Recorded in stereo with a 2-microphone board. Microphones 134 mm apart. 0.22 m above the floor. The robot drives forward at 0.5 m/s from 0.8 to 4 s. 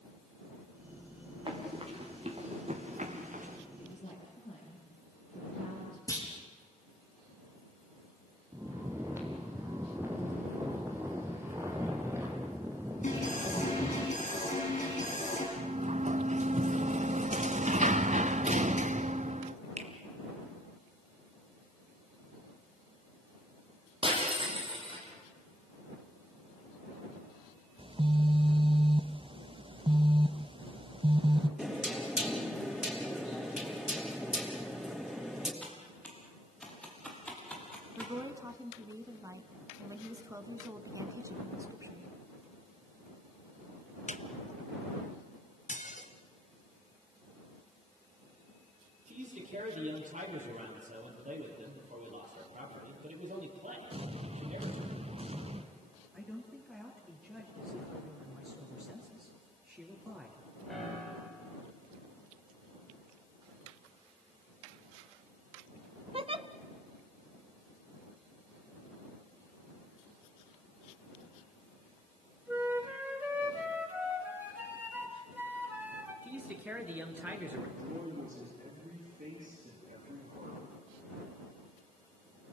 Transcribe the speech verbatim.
Lord taught him to read and write, and when he was twelve years old, began teaching him the scripture. She used to carry the young tigers around so and play with them before we lost our property, but it was only play. She never said. I don't think I ought to be judged as if I were in my sober senses. She replied. Carry the young tigers around. Joy was in every face and every heart.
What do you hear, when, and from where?
1.5 s running footsteps: 40° right (ahead or behind), 6 m; by 3.6 s 80° right, 4 m
3.8 s a woman speaking: 45° left (ahead or behind), 6 m; by 6.0 s 50° left (ahead or behind), 6 m
6.1 s a clunk: 25° left (ahead or behind), 4 m
8.5 s snoring: 20° right (ahead or behind), 4 m
13.0 s an alarm: 65° left (ahead or behind), 8.5 m
15.6 s a sliding door: 65° right (ahead or behind), 0.7 m
19.8 s a finger snap: 60° right (ahead or behind), 2 m
24.0 s breaking glass: 40° right (ahead or behind), 6.5 m
27.8 s a phone buzzing: 40° right (ahead or behind), 0.6 m
31.6 s knocking: 5° right (ahead or behind), 5 m
35.6 s typing on a keyboard: 10° left (ahead or behind), 4.5 m
38.0 s a woman speaking: 25° right (ahead or behind), 1.9 m
44.1 s a squeak: 65° left (ahead or behind), 1.0 m
45.7 s dishes clattering: 70° left (ahead or behind), 2 m
49.1 s a man speaking: 65° right (ahead or behind), 7.5 m
53.9 s an explosion: 50° right (ahead or behind), 2 m
56.1 s a man speaking: 5° right (ahead or behind), 4 m
60.7 s a piano: centre (ahead or behind), 9.5 m
66.1 s a giggle: 45° right (ahead or behind), 0.8 m
72.5 s a flute: 10° right (ahead or behind), 3 m
76.2 s a man speaking: 15° right (ahead or behind), 3 m
77.8 s a man speaking: 80° right, 6.5 m